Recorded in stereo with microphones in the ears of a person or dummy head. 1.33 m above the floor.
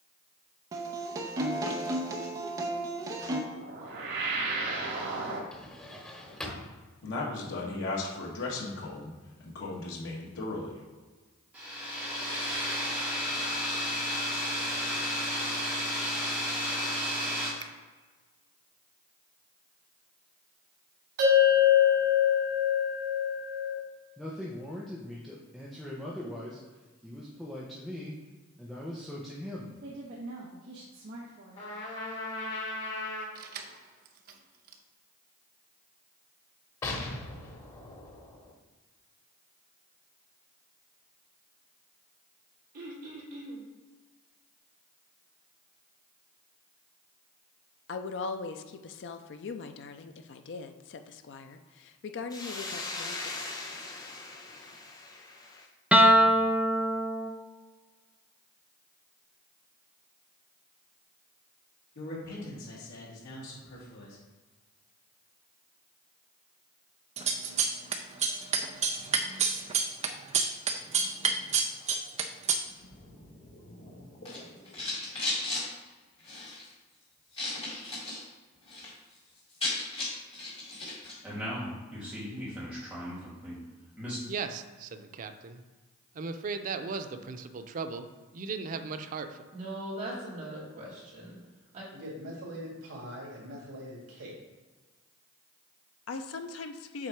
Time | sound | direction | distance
0.7 | a guitar | 20° right (ahead or behind) | 0.7 m
3.5 | a whoosh | 70° right (ahead or behind) | 1.6 m
5.5 | a drawer | 10° left (ahead or behind) | 1.0 m
7.0 | a man speaking | 80° left | 1.3 m
11.5 | a hair dryer | 10° right (ahead or behind) | 2.5 m
17.6 | a finger snap | 25° right (ahead or behind) | 0.7 m
21.2 | a bell | 65° right (ahead or behind) | 3 m
24.2 | a man speaking | centre (ahead or behind) | 0.8 m
29.7 | a woman speaking | 55° right (ahead or behind) | 1.1 m
31.6 | a trumpet | 35° left (ahead or behind) | 2.5 m
33.4 | keys jangling | 55° right (ahead or behind) | 0.7 m
36.8 | an explosion | 25° left (ahead or behind) | 1.1 m
42.7 | throat clearing | 60° right (ahead or behind) | 2 m
47.9 | a woman speaking | 60° left (ahead or behind) | 0.6 m
52.3 | a hiss | 20° left (ahead or behind) | 0.7 m
55.9 | a guitar | 10° right (ahead or behind) | 0.7 m
62.0 | a man speaking | 65° left (ahead or behind) | 3 m
67.2 | scissors | 40° right (ahead or behind) | 0.5 m
72.6 | a splash | 40° left (ahead or behind) | 1.1 m
74.2 | a rattle | 35° left (ahead or behind) | 3 m
81.2 | a man speaking | 5° right (ahead or behind) | 2.5 m
84.3 | a man speaking | 50° right (ahead or behind) | 0.6 m
89.5 | a woman speaking | 45° right (ahead or behind) | 2.5 m
91.9 | a man speaking | 85° right | 1.9 m
96.1 | a woman speaking | 80° left | 0.7 m